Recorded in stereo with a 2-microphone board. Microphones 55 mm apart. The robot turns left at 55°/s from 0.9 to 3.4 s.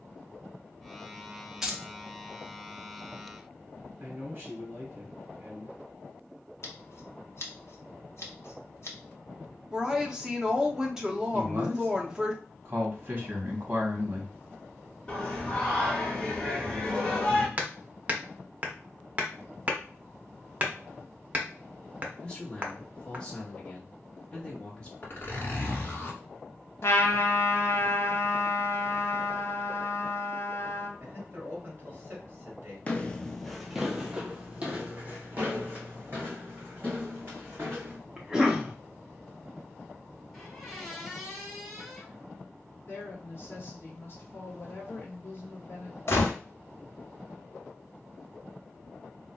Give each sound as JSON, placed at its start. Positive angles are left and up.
{"t": 1.6, "sound": "keys jangling", "side_deg": -10, "distance_m": 0.7}
{"t": 4.0, "sound": "a man speaking", "side_deg": -35, "distance_m": 2.0}
{"t": 6.6, "sound": "scissors", "side_deg": 60, "distance_m": 0.7}
{"t": 9.7, "sound": "a woman speaking", "side_deg": -10, "distance_m": 0.7}
{"t": 11.3, "sound": "a man speaking", "side_deg": -35, "distance_m": 0.8}
{"t": 15.1, "sound": "singing", "side_deg": 20, "distance_m": 1.3}
{"t": 17.6, "sound": "hammering", "side_deg": -30, "distance_m": 0.7}
{"t": 22.2, "sound": "a man speaking", "side_deg": 20, "distance_m": 1.1}
{"t": 25.0, "sound": "a zipper", "side_deg": 40, "distance_m": 1.2}
{"t": 26.8, "sound": "a trumpet", "side_deg": 60, "distance_m": 0.6}
{"t": 31.0, "sound": "a man speaking", "side_deg": -35, "distance_m": 1.8}
{"t": 32.9, "sound": "footsteps", "side_deg": 30, "distance_m": 0.6}
{"t": 38.2, "sound": "a cough", "side_deg": -15, "distance_m": 0.6}
{"t": 40.3, "sound": "a squeak", "side_deg": 0, "distance_m": 2.0}
{"t": 42.9, "sound": "a woman speaking", "side_deg": 50, "distance_m": 1.3}
{"t": 46.1, "sound": "a gunshot", "side_deg": 60, "distance_m": 1.1}